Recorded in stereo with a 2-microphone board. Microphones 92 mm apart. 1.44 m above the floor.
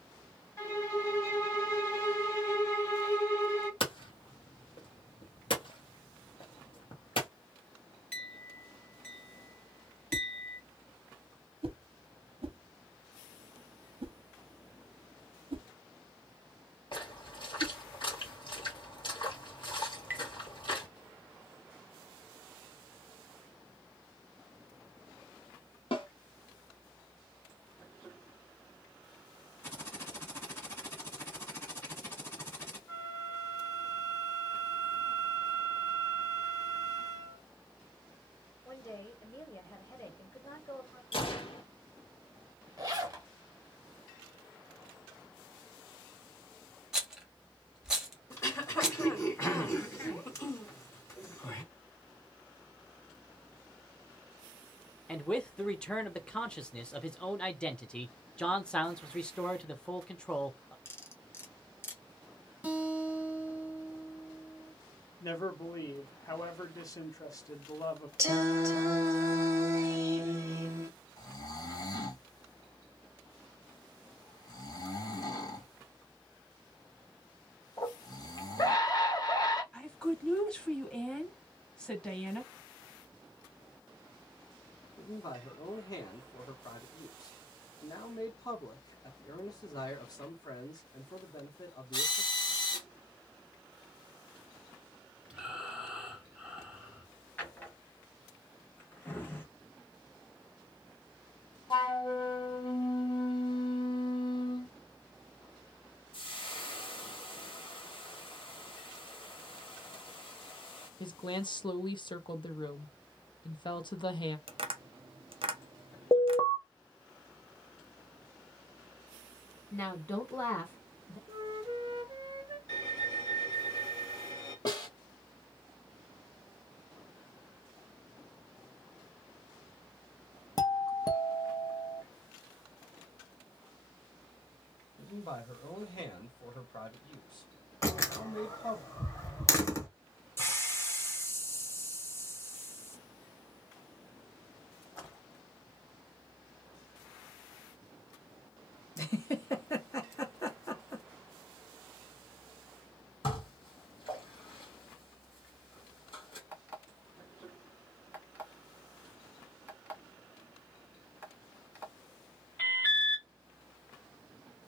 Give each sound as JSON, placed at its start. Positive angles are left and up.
{"t": 0.6, "sound": "a violin", "side_deg": 30, "distance_m": 1.7}
{"t": 3.8, "sound": "hammering", "side_deg": 70, "distance_m": 0.9}
{"t": 8.1, "sound": "a clink", "side_deg": 10, "distance_m": 1.1}
{"t": 10.1, "sound": "a whoosh", "side_deg": -90, "distance_m": 0.6}
{"t": 16.9, "sound": "a splash", "side_deg": 60, "distance_m": 1.3}
{"t": 20.1, "sound": "tapping", "side_deg": -20, "distance_m": 0.7}
{"t": 25.9, "sound": "a snare drum", "side_deg": 75, "distance_m": 0.9}
{"t": 29.6, "sound": "typing on a keyboard", "side_deg": 25, "distance_m": 1.5}
{"t": 32.9, "sound": "a flute", "side_deg": 35, "distance_m": 1.0}
{"t": 38.6, "sound": "a woman speaking", "side_deg": 30, "distance_m": 1.2}
{"t": 41.1, "sound": "a gunshot", "side_deg": 80, "distance_m": 0.7}
{"t": 42.8, "sound": "a zipper", "side_deg": -40, "distance_m": 0.9}
{"t": 46.9, "sound": "a rattle", "side_deg": -5, "distance_m": 0.8}
{"t": 48.3, "sound": "throat clearing", "side_deg": 25, "distance_m": 1.5}
{"t": 55.1, "sound": "a man speaking", "side_deg": 10, "distance_m": 0.7}
{"t": 60.9, "sound": "cutlery clinking", "side_deg": 25, "distance_m": 0.6}
{"t": 62.6, "sound": "a guitar", "side_deg": -15, "distance_m": 0.7}
{"t": 65.2, "sound": "a man speaking", "side_deg": 35, "distance_m": 1.0}
{"t": 68.2, "sound": "singing", "side_deg": -30, "distance_m": 0.9}
{"t": 71.2, "sound": "snoring", "side_deg": 45, "distance_m": 0.8}
{"t": 77.8, "sound": "a scream", "side_deg": 45, "distance_m": 0.8}
{"t": 79.7, "sound": "a woman speaking", "side_deg": 10, "distance_m": 1.0}
{"t": 85.0, "sound": "a man speaking", "side_deg": 40, "distance_m": 1.0}
{"t": 91.9, "sound": "a drill", "side_deg": 55, "distance_m": 1.5}
{"t": 95.3, "sound": "breathing", "side_deg": -5, "distance_m": 0.9}
{"t": 97.4, "sound": "a drawer", "side_deg": 20, "distance_m": 0.9}
{"t": 101.7, "sound": "a flute", "side_deg": 60, "distance_m": 0.7}
{"t": 106.1, "sound": "frying", "side_deg": 70, "distance_m": 1.1}
{"t": 111.0, "sound": "a woman speaking", "side_deg": 55, "distance_m": 0.6}
{"t": 114.5, "sound": "tapping", "side_deg": -85, "distance_m": 0.5}
{"t": 116.1, "sound": "an alarm", "side_deg": 50, "distance_m": 0.5}
{"t": 119.7, "sound": "a woman speaking", "side_deg": 20, "distance_m": 1.3}
{"t": 121.3, "sound": "a flute", "side_deg": -55, "distance_m": 0.5}
{"t": 122.7, "sound": "a violin", "side_deg": 40, "distance_m": 1.6}
{"t": 124.7, "sound": "a snare drum", "side_deg": 45, "distance_m": 1.5}
{"t": 130.6, "sound": "a doorbell", "side_deg": 45, "distance_m": 0.7}
{"t": 135.0, "sound": "a man speaking", "side_deg": 55, "distance_m": 1.2}
{"t": 137.8, "sound": "a door slam", "side_deg": 35, "distance_m": 0.9}
{"t": 140.4, "sound": "a hiss", "side_deg": 30, "distance_m": 0.8}
{"t": 144.8, "sound": "a splash", "side_deg": 30, "distance_m": 1.5}
{"t": 149.0, "sound": "a giggle", "side_deg": 35, "distance_m": 0.7}
{"t": 153.2, "sound": "dishes clattering", "side_deg": 70, "distance_m": 1.5}
{"t": 156.5, "sound": "an alarm clock", "side_deg": -20, "distance_m": 0.9}
{"t": 162.6, "sound": "an alarm", "side_deg": 20, "distance_m": 0.8}